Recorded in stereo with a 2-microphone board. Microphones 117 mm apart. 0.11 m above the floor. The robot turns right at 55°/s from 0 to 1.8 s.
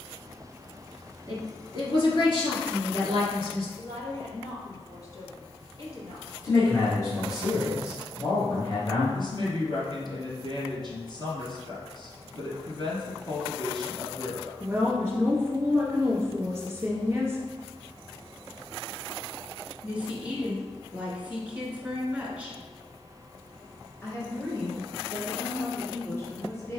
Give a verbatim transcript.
It, it was a great shock to me that likeness was the latter had not been forced over into God. To make matters more serious, Baldwin had grounds. This may be reckoned an advantage in some respects, but it prevents the cultivation of virtue. Well, there's no fool like an old fool, as the saying is. Missy Eden likes see kids very much. I have heard that the unlucky English was dead.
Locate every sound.
1.3 s a woman speaking: 35° left (ahead or behind), 1.9 m; by 3.7 s 50° left (ahead or behind), 1.9 m
3.8 s a woman speaking: 35° left (ahead or behind), 1.9 m
6.4 s a man speaking: 35° left (ahead or behind), 1.8 m
9.2 s a woman speaking: 45° left (ahead or behind), 1.9 m
14.6 s a woman speaking: 25° right (ahead or behind), 1.7 m
19.8 s a woman speaking: 10° right (ahead or behind), 1.3 m
24.0 s a woman speaking: 20° left (ahead or behind), 1.8 m